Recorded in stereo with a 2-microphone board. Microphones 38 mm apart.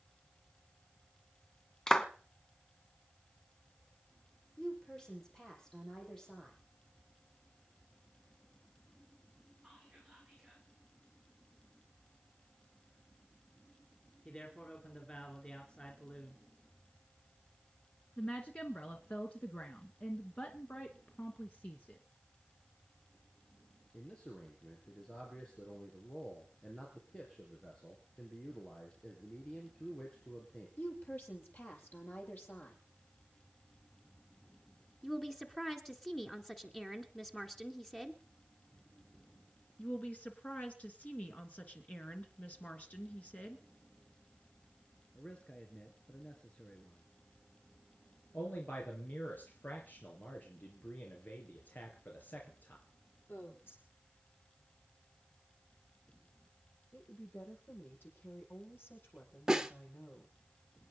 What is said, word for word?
Few persons passed on either side. He therefore opened the valve of the outside balloon. The magic umbrella fell to the ground, and Button-Bright promptly seized it. In this arrangement, it is obvious that only the roll, and not the pitch of the vessel, can be utilized as the medium through which to obtain it. Few persons passed on either side. You will be surprised to see me on such an errand, Miss Marston, he said. You will be surprised to see me on such an errand, Miss Marston, he said. A risk, I admit, but a necessary one. Only by the merest fractional margin did Brian evade the attack for the second time. Boats. It would be better for me to carry only such weapons as I know.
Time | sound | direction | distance
1.9 | a clap | 15° left (ahead or behind) | 1.3 m
4.6 | a woman speaking | 15° left (ahead or behind) | 6.5 m
9.6 | whispering | 5° right (ahead or behind) | 8.5 m
14.2 | a man speaking | 30° left (ahead or behind) | 3 m
18.2 | a woman speaking | 40° left (ahead or behind) | 1.5 m
23.9 | a man speaking | 25° left (ahead or behind) | 3.5 m
30.8 | a woman speaking | 55° left (ahead or behind) | 4.5 m
35.0 | a woman speaking | 10° left (ahead or behind) | 1.6 m
39.8 | a woman speaking | 40° left (ahead or behind) | 2.5 m
45.1 | a man speaking | 30° left (ahead or behind) | 2 m
48.3 | a man speaking | 55° left (ahead or behind) | 3 m
53.3 | a woman speaking | 75° left (ahead or behind) | 8 m
56.9 | a woman speaking | 75° left (ahead or behind) | 7 m
59.5 | a snare drum | 15° right (ahead or behind) | 1.0 m